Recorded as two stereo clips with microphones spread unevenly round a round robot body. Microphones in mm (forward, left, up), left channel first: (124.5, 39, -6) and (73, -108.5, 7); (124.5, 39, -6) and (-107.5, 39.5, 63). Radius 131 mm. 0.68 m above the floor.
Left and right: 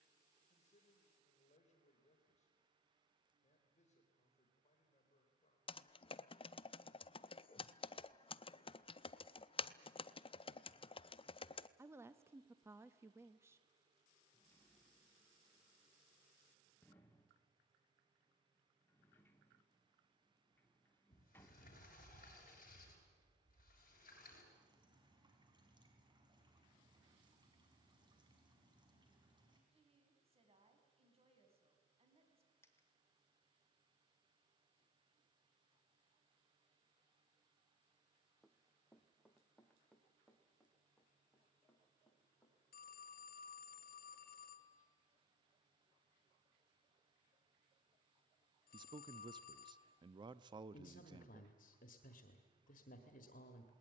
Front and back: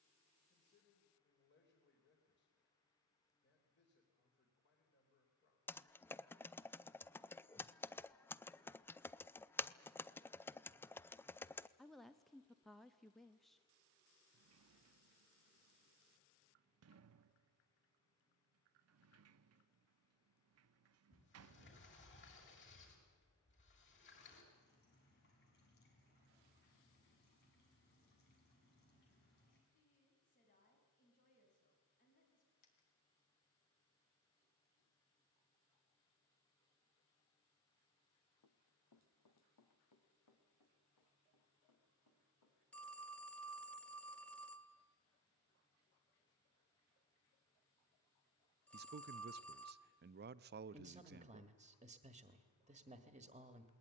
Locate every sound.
0.5 s a man speaking: 30° left, 3.5 m
5.7 s typing on a keyboard: 55° left, 0.5 m
11.8 s a woman speaking: 45° right, 0.8 m
14.3 s a sliding door: 150° left, 0.7 m
21.1 s a sliding door: 40° left, 8 m
24.5 s dripping: 50° right, 5 m
29.7 s a woman speaking: 60° right, 5 m
32.6 s a dropped coin: 5° right, 3 m
38.4 s running footsteps: 25° right, 1.5 m; by 42.6 s 10° right, 6.5 m
42.7 s a phone ringing: 75° left, 0.9 m
48.7 s a man speaking: 150° right, 0.5 m
50.7 s a man speaking: 105° left, 1.5 m